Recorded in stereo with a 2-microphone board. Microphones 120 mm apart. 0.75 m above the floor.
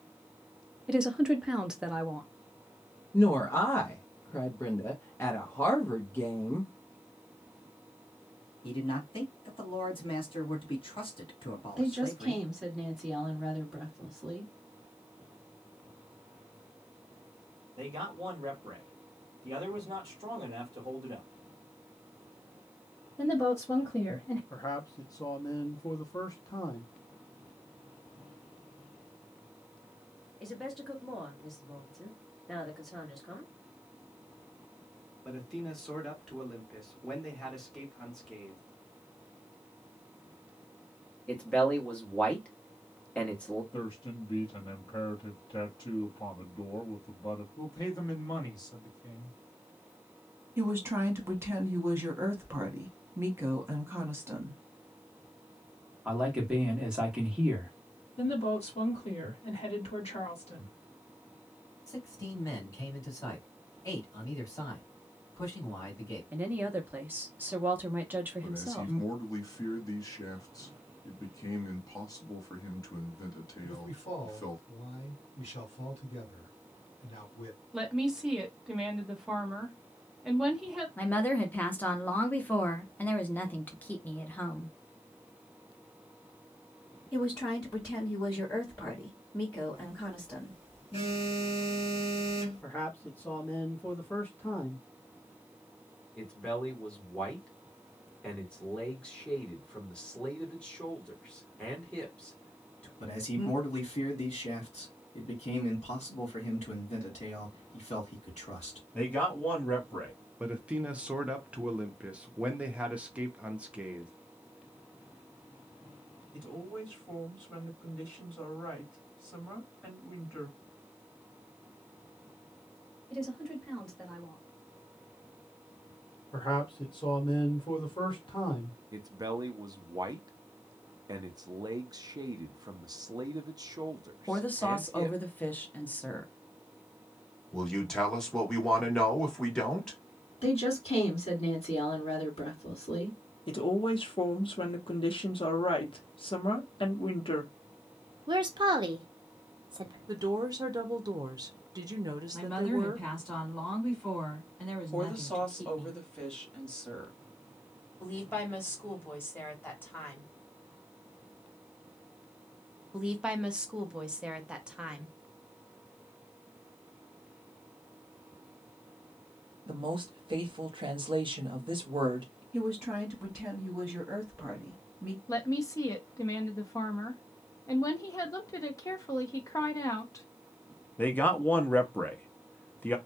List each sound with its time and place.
0.9 s a woman speaking: 5° right (ahead or behind), 0.6 m
3.1 s a woman speaking: 20° left (ahead or behind), 0.7 m
8.6 s a man speaking: 45° left (ahead or behind), 1.3 m
11.8 s a woman speaking: 5° right (ahead or behind), 1.4 m
17.8 s a man speaking: 30° right (ahead or behind), 1.2 m
23.2 s a woman speaking: 20° left (ahead or behind), 0.7 m
24.5 s a man speaking: 30° left (ahead or behind), 0.6 m
30.4 s a woman speaking: centre (ahead or behind), 1.1 m
35.2 s a man speaking: 5° left (ahead or behind), 1.3 m
41.3 s a man speaking: 10° left (ahead or behind), 1.0 m
43.7 s a man speaking: 35° left (ahead or behind), 0.9 m
47.6 s a man speaking: 35° left (ahead or behind), 1.1 m
50.6 s a woman speaking: 20° right (ahead or behind), 1.0 m
56.0 s a man speaking: 5° right (ahead or behind), 1.1 m
58.2 s a woman speaking: 60° left (ahead or behind), 1.7 m
61.9 s a man speaking: 30° left (ahead or behind), 1.5 m
66.3 s a woman speaking: 15° right (ahead or behind), 0.7 m
68.4 s a man speaking: 30° left (ahead or behind), 0.9 m
73.6 s a man speaking: 65° left (ahead or behind), 1.6 m
77.7 s a woman speaking: 5° right (ahead or behind), 1.0 m
81.0 s a woman speaking: 15° left (ahead or behind), 0.7 m
87.1 s a woman speaking: 25° left (ahead or behind), 1.2 m
89.8 s a phone buzzing: 50° left (ahead or behind), 1.5 m
92.6 s a man speaking: 15° left (ahead or behind), 0.8 m
96.2 s a man speaking: 10° left (ahead or behind), 1.1 m
103.0 s a man speaking: 70° left (ahead or behind), 1.3 m
108.9 s a man speaking: 15° left (ahead or behind), 1.5 m
110.4 s a man speaking: 10° right (ahead or behind), 0.6 m
116.3 s a woman speaking: 15° left (ahead or behind), 1.4 m
123.1 s a woman speaking: 5° left (ahead or behind), 1.3 m
126.3 s a man speaking: 40° left (ahead or behind), 1.3 m
128.9 s a man speaking: 30° right (ahead or behind), 0.5 m
134.3 s a woman speaking: 15° left (ahead or behind), 0.6 m
137.5 s a man speaking: 5° left (ahead or behind), 1.1 m
140.4 s a woman speaking: 55° left (ahead or behind), 1.6 m
143.5 s a woman speaking: 45° left (ahead or behind), 0.8 m
148.3 s a woman speaking: 40° right (ahead or behind), 0.5 m
150.1 s a woman speaking: 30° right (ahead or behind), 0.6 m
152.3 s a woman speaking: 10° left (ahead or behind), 1.7 m
154.9 s a woman speaking: 10° left (ahead or behind), 1.2 m
158.0 s a woman speaking: 15° left (ahead or behind), 1.3 m
162.9 s a woman speaking: 10° right (ahead or behind), 0.6 m
169.7 s a woman speaking: 40° right (ahead or behind), 0.9 m
172.5 s a woman speaking: 5° right (ahead or behind), 1.0 m
175.3 s a woman speaking: 25° left (ahead or behind), 0.6 m
181.0 s a man speaking: 15° left (ahead or behind), 0.5 m